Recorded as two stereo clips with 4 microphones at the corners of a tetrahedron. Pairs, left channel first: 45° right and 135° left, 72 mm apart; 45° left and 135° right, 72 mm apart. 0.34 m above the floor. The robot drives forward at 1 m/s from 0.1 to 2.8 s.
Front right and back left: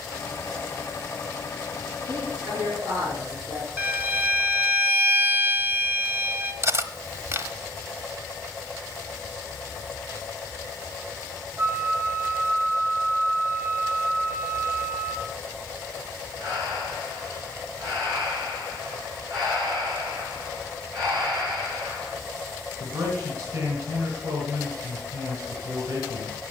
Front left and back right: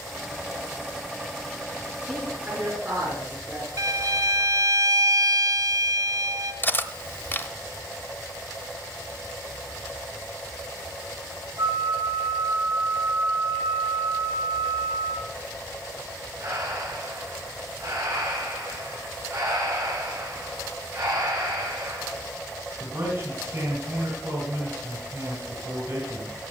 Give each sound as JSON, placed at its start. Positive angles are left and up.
{"t": 2.1, "sound": "a woman speaking", "azimuth_deg": 140, "distance_m": 4.0}
{"t": 3.8, "sound": "a violin", "azimuth_deg": -165, "distance_m": 0.7}
{"t": 6.6, "sound": "cutlery clinking", "azimuth_deg": 100, "distance_m": 0.8}
{"t": 11.6, "sound": "a flute", "azimuth_deg": -170, "distance_m": 1.1}
{"t": 16.4, "sound": "breathing", "azimuth_deg": 170, "distance_m": 7.5}
{"t": 22.8, "sound": "a man speaking", "azimuth_deg": 170, "distance_m": 3.0}